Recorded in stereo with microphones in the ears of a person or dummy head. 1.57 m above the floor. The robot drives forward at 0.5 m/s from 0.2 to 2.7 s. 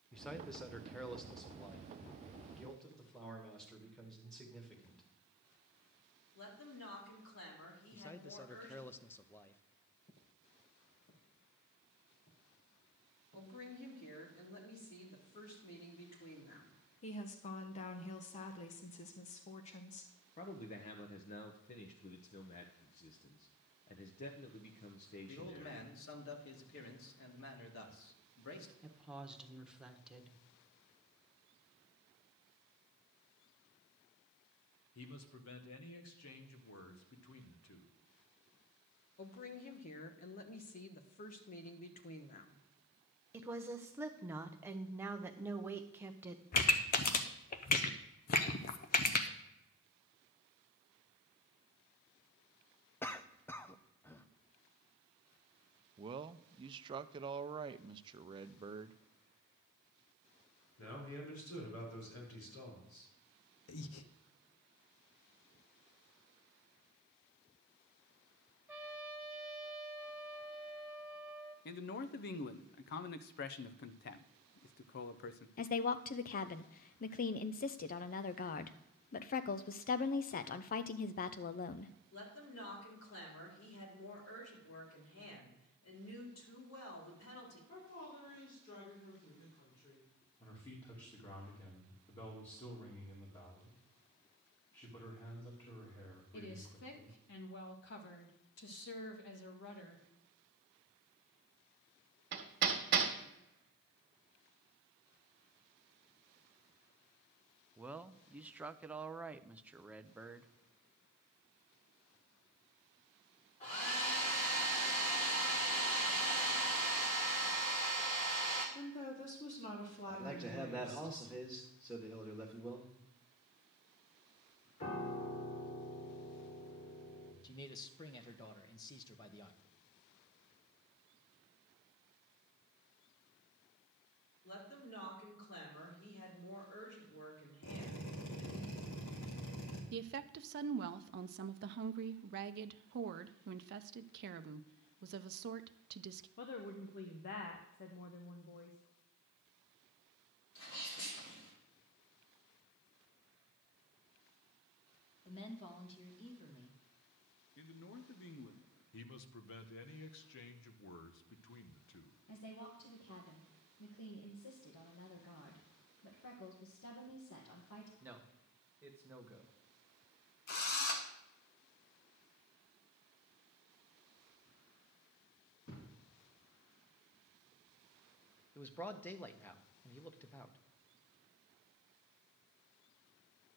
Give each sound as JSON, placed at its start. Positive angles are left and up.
{"t": 0.1, "sound": "a man speaking", "side_deg": 0, "distance_m": 0.8}
{"t": 6.3, "sound": "a woman speaking", "side_deg": 75, "distance_m": 3.5}
{"t": 7.9, "sound": "a man speaking", "side_deg": 15, "distance_m": 0.6}
{"t": 10.1, "sound": "footsteps", "side_deg": 40, "distance_m": 1.9}
{"t": 13.3, "sound": "a woman speaking", "side_deg": 45, "distance_m": 3.5}
{"t": 17.0, "sound": "a woman speaking", "side_deg": 35, "distance_m": 0.9}
{"t": 20.4, "sound": "a man speaking", "side_deg": 45, "distance_m": 1.0}
{"t": 25.2, "sound": "a man speaking", "side_deg": 80, "distance_m": 2.0}
{"t": 28.8, "sound": "a woman speaking", "side_deg": -5, "distance_m": 1.3}
{"t": 35.0, "sound": "a man speaking", "side_deg": 70, "distance_m": 1.4}
{"t": 39.2, "sound": "a woman speaking", "side_deg": 40, "distance_m": 1.1}
{"t": 43.3, "sound": "a woman speaking", "side_deg": -15, "distance_m": 0.9}
{"t": 46.5, "sound": "a pop", "side_deg": 45, "distance_m": 0.7}
{"t": 53.0, "sound": "a cough", "side_deg": 10, "distance_m": 0.7}
{"t": 56.0, "sound": "a man speaking", "side_deg": -25, "distance_m": 0.5}
{"t": 60.8, "sound": "a man speaking", "side_deg": 80, "distance_m": 5.5}
{"t": 63.7, "sound": "breathing", "side_deg": 80, "distance_m": 0.8}
{"t": 68.7, "sound": "a trumpet", "side_deg": 0, "distance_m": 1.8}
{"t": 71.7, "sound": "a man speaking", "side_deg": 50, "distance_m": 0.6}
{"t": 75.6, "sound": "a woman speaking", "side_deg": 45, "distance_m": 0.6}
{"t": 82.1, "sound": "a woman speaking", "side_deg": 80, "distance_m": 4.5}
{"t": 87.7, "sound": "a woman speaking", "side_deg": 40, "distance_m": 4.0}
{"t": 90.4, "sound": "a man speaking", "side_deg": 20, "distance_m": 2.5}
{"t": 96.3, "sound": "a woman speaking", "side_deg": 55, "distance_m": 1.7}
{"t": 102.3, "sound": "hammering", "side_deg": -50, "distance_m": 1.6}
{"t": 107.8, "sound": "a man speaking", "side_deg": -10, "distance_m": 0.5}
{"t": 113.6, "sound": "a hair dryer", "side_deg": 35, "distance_m": 2.5}
{"t": 118.8, "sound": "a woman speaking", "side_deg": 35, "distance_m": 3.0}
{"t": 120.1, "sound": "a man speaking", "side_deg": 5, "distance_m": 1.6}
{"t": 124.8, "sound": "a piano", "side_deg": 35, "distance_m": 2.0}
{"t": 127.4, "sound": "a man speaking", "side_deg": 25, "distance_m": 1.0}
{"t": 134.4, "sound": "a woman speaking", "side_deg": 50, "distance_m": 4.5}
{"t": 137.6, "sound": "a drill", "side_deg": 70, "distance_m": 2.5}
{"t": 139.9, "sound": "a woman speaking", "side_deg": -60, "distance_m": 0.5}
{"t": 146.4, "sound": "a woman speaking", "side_deg": 45, "distance_m": 0.8}
{"t": 150.6, "sound": "a sneeze", "side_deg": 60, "distance_m": 6.0}
{"t": 155.2, "sound": "a woman speaking", "side_deg": 40, "distance_m": 1.9}
{"t": 157.6, "sound": "a man speaking", "side_deg": 75, "distance_m": 0.9}
{"t": 158.9, "sound": "a man speaking", "side_deg": 70, "distance_m": 0.9}
{"t": 162.3, "sound": "a woman speaking", "side_deg": 85, "distance_m": 2.0}
{"t": 168.0, "sound": "a man speaking", "side_deg": -15, "distance_m": 1.5}
{"t": 170.5, "sound": "a drill", "side_deg": 50, "distance_m": 1.1}
{"t": 175.7, "sound": "a thud", "side_deg": 45, "distance_m": 4.5}
{"t": 178.6, "sound": "a man speaking", "side_deg": 15, "distance_m": 1.0}